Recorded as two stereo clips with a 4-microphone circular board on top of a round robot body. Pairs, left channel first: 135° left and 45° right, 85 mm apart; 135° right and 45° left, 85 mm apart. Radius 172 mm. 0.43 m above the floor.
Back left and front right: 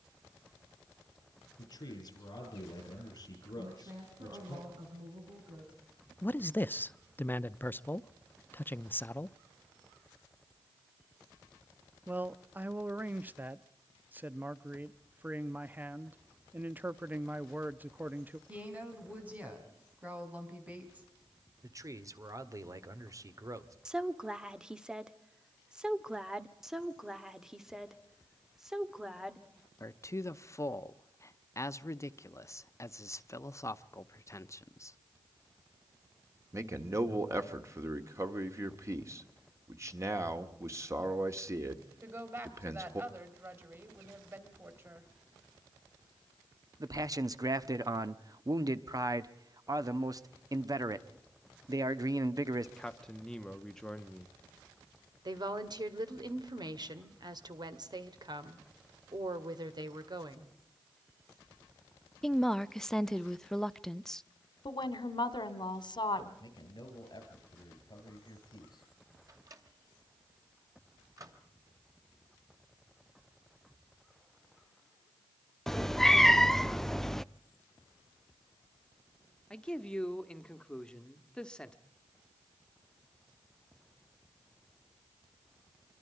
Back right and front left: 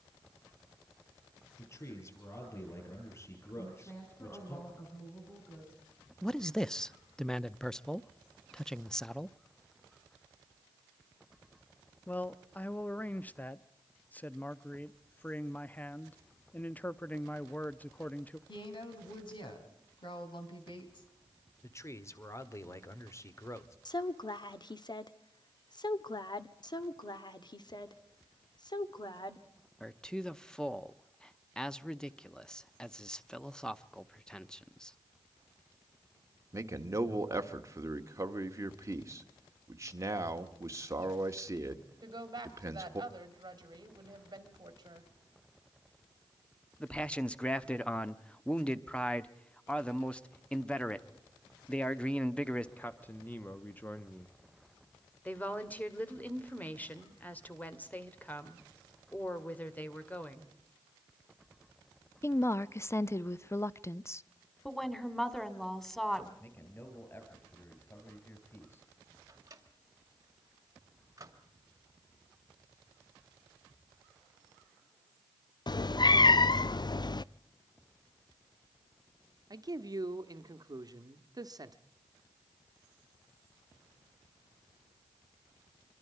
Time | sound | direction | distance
1.6 | a man speaking | 170° left | 9.5 m
3.6 | a woman speaking | 70° right | 4.5 m
6.2 | a man speaking | 155° left | 0.7 m
12.1 | a man speaking | 85° right | 0.8 m
18.5 | a woman speaking | 115° right | 4 m
21.6 | a man speaking | 85° right | 1.9 m
23.9 | a woman speaking | 125° right | 1.4 m
26.6 | a woman speaking | 130° right | 1.8 m
29.8 | a man speaking | 150° left | 0.8 m
36.5 | a man speaking | straight ahead | 1.8 m
42.0 | a woman speaking | 10° left | 3 m
46.8 | a man speaking | 60° right | 1.2 m
52.8 | a man speaking | 155° right | 1.3 m
55.2 | a woman speaking | 65° right | 2 m
62.2 | a woman speaking | 145° right | 0.8 m
64.7 | a woman speaking | 140° left | 1.9 m
66.4 | a man speaking | 165° left | 5 m
69.3 | a microwave | straight ahead | 2.5 m
75.7 | a cat meowing | 140° right | 0.5 m
79.5 | a man speaking | 60° left | 1.2 m